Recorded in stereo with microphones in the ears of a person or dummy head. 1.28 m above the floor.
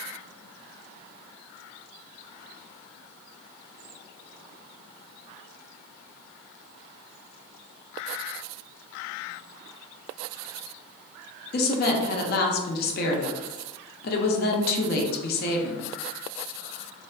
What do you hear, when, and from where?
11.5 s a woman speaking: 45° left (ahead or behind), 0.5 m